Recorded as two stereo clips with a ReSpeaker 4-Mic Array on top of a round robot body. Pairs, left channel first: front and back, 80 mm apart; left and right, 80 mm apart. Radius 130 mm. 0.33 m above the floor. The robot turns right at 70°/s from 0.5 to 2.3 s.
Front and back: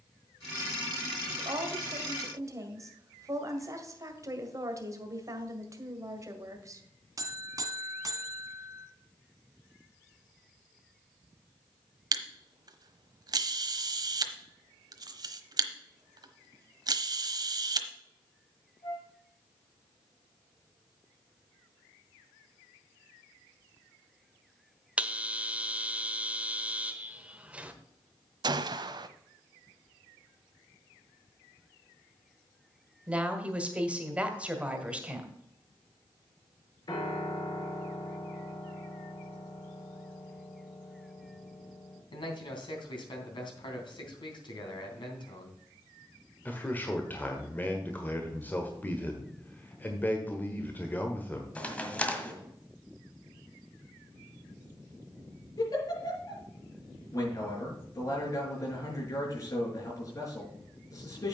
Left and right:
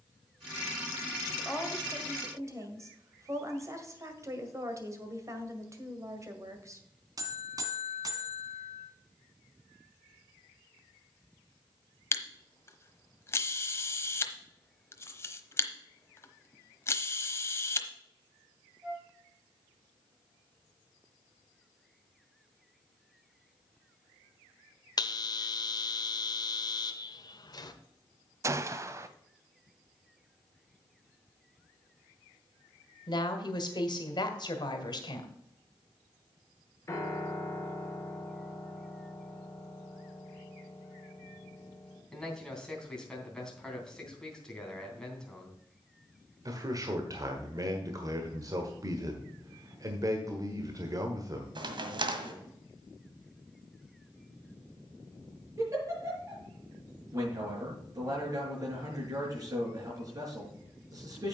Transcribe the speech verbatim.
All the claims it contains, full unsatisfactory authorities will be found in the two larger works. Now he was facing that survivor's camp. In nineteen oh six, we spent the best part of six weeks together at Mentone. After a short time, the man declared himself beaten and begged leave to go with them. When, however, the latter got within a hundred yards or so of the helpless vessel, suspicion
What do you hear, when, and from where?
1.4 s a woman speaking: 160° left, 2 m; by 6.8 s 135° right, 2 m
7.2 s a buzzer: 135° right, 2.5 m
12.1 s a camera shutter: 150° left, 1.1 m
18.8 s a flute: 25° right, 5.5 m
25.0 s a bell: 110° left, 1.3 m
28.4 s a gunshot: 145° right, 0.6 m
33.1 s a woman speaking: 105° left, 2 m
36.9 s a piano: 30° left, 3 m
42.1 s a man speaking: 10° left, 3 m
46.5 s a man speaking: 60° right, 1.5 m
51.5 s a crack: 75° right, 1.8 m
55.6 s a giggle: 40° right, 5.5 m
57.1 s a man speaking: 45° right, 6 m